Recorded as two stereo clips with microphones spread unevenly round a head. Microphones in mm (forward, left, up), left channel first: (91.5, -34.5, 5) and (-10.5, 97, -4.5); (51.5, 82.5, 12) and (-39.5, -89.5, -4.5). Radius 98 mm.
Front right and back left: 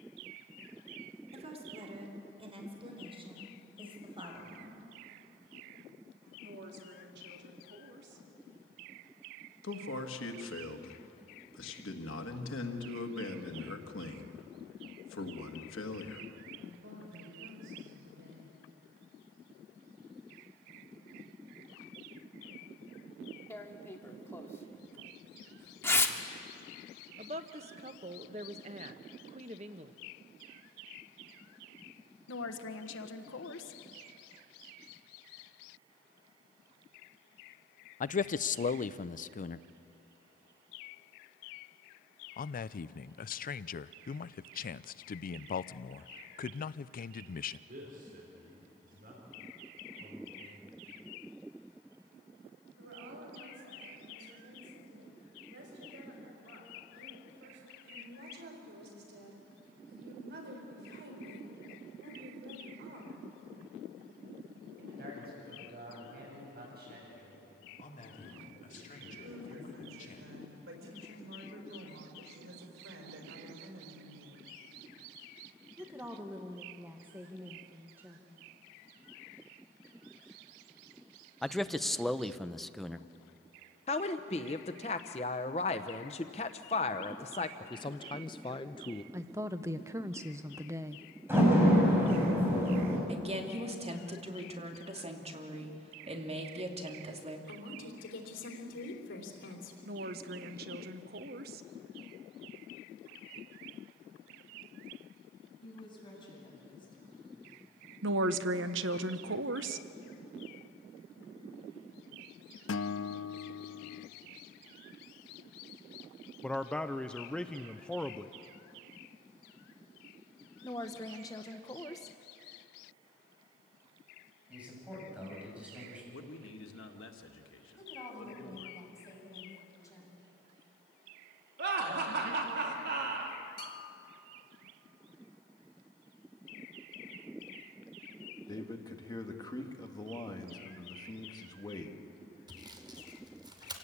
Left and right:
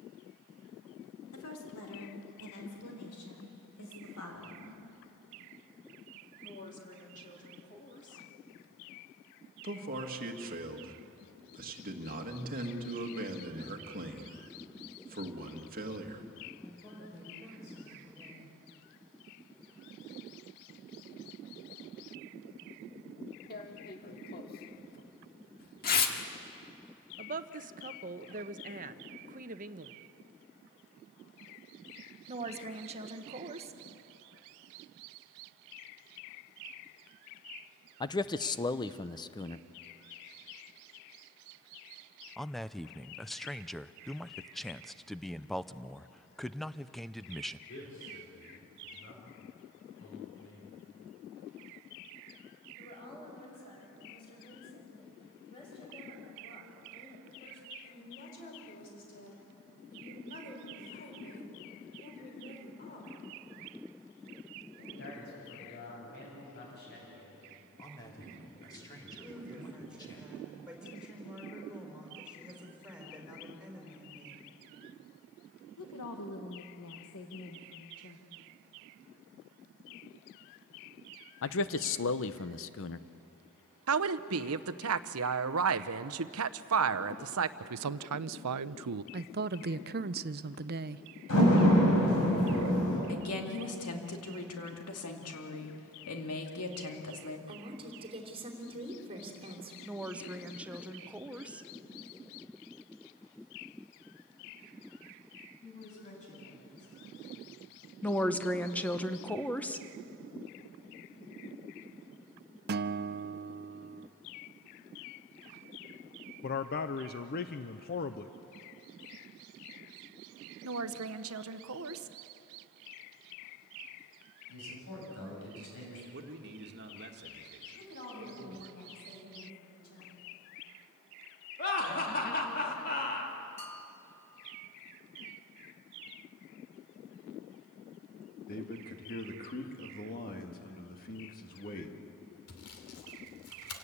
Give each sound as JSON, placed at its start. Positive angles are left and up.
{"t": 1.3, "sound": "a woman speaking", "azimuth_deg": 75, "distance_m": 3.0}
{"t": 6.4, "sound": "a woman speaking", "azimuth_deg": 115, "distance_m": 3.5}
{"t": 9.6, "sound": "a man speaking", "azimuth_deg": -70, "distance_m": 1.8}
{"t": 16.6, "sound": "a woman speaking", "azimuth_deg": 135, "distance_m": 6.0}
{"t": 23.5, "sound": "tearing paper", "azimuth_deg": 20, "distance_m": 1.7}
{"t": 27.2, "sound": "a woman speaking", "azimuth_deg": -170, "distance_m": 0.8}
{"t": 32.3, "sound": "a woman speaking", "azimuth_deg": -60, "distance_m": 1.5}
{"t": 38.0, "sound": "a man speaking", "azimuth_deg": -10, "distance_m": 0.7}
{"t": 42.4, "sound": "a man speaking", "azimuth_deg": -30, "distance_m": 0.5}
{"t": 47.7, "sound": "a man speaking", "azimuth_deg": 95, "distance_m": 4.0}
{"t": 52.8, "sound": "a woman speaking", "azimuth_deg": 125, "distance_m": 7.5}
{"t": 57.8, "sound": "a woman speaking", "azimuth_deg": 110, "distance_m": 5.0}
{"t": 64.8, "sound": "a man speaking", "azimuth_deg": 100, "distance_m": 10.0}
{"t": 67.8, "sound": "a man speaking", "azimuth_deg": -10, "distance_m": 3.5}
{"t": 69.2, "sound": "a woman speaking", "azimuth_deg": 155, "distance_m": 5.0}
{"t": 75.8, "sound": "a woman speaking", "azimuth_deg": 50, "distance_m": 1.5}
{"t": 81.4, "sound": "a man speaking", "azimuth_deg": 35, "distance_m": 0.8}
{"t": 83.9, "sound": "a woman speaking", "azimuth_deg": -115, "distance_m": 0.8}
{"t": 87.6, "sound": "a man speaking", "azimuth_deg": -120, "distance_m": 0.5}
{"t": 89.1, "sound": "a woman speaking", "azimuth_deg": -155, "distance_m": 0.6}
{"t": 91.3, "sound": "a door slam", "azimuth_deg": 50, "distance_m": 7.5}
{"t": 93.1, "sound": "a woman speaking", "azimuth_deg": 75, "distance_m": 2.5}
{"t": 97.5, "sound": "a woman speaking", "azimuth_deg": -55, "distance_m": 3.5}
{"t": 99.8, "sound": "a woman speaking", "azimuth_deg": 160, "distance_m": 1.0}
{"t": 105.6, "sound": "a woman speaking", "azimuth_deg": 10, "distance_m": 8.0}
{"t": 108.0, "sound": "a woman speaking", "azimuth_deg": 145, "distance_m": 0.9}
{"t": 112.7, "sound": "a guitar", "azimuth_deg": -75, "distance_m": 0.5}
{"t": 116.4, "sound": "a man speaking", "azimuth_deg": 35, "distance_m": 0.7}
{"t": 120.6, "sound": "a woman speaking", "azimuth_deg": -125, "distance_m": 1.0}
{"t": 124.5, "sound": "a man speaking", "azimuth_deg": 45, "distance_m": 7.5}
{"t": 126.1, "sound": "a man speaking", "azimuth_deg": -80, "distance_m": 1.8}
{"t": 127.8, "sound": "a woman speaking", "azimuth_deg": 20, "distance_m": 7.0}
{"t": 131.6, "sound": "laughter", "azimuth_deg": 110, "distance_m": 3.0}
{"t": 133.6, "sound": "a bell", "azimuth_deg": -5, "distance_m": 1.7}
{"t": 138.5, "sound": "a man speaking", "azimuth_deg": 15, "distance_m": 2.0}
{"t": 142.5, "sound": "sawing", "azimuth_deg": 65, "distance_m": 2.5}